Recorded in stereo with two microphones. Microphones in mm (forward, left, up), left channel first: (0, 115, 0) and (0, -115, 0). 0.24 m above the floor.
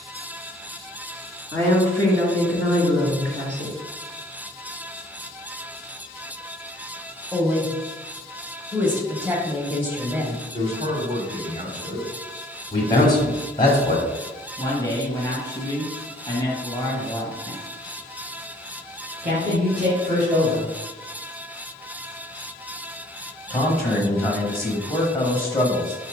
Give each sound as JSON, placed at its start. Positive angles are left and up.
{"t": 1.5, "sound": "a woman speaking", "side_deg": -30, "distance_m": 1.8}
{"t": 7.3, "sound": "a woman speaking", "side_deg": -10, "distance_m": 0.9}
{"t": 10.5, "sound": "a man speaking", "side_deg": -25, "distance_m": 1.0}
{"t": 12.7, "sound": "a man speaking", "side_deg": 20, "distance_m": 1.3}
{"t": 14.6, "sound": "a man speaking", "side_deg": 15, "distance_m": 1.2}
{"t": 19.2, "sound": "a man speaking", "side_deg": -40, "distance_m": 1.5}
{"t": 23.5, "sound": "a man speaking", "side_deg": 10, "distance_m": 0.9}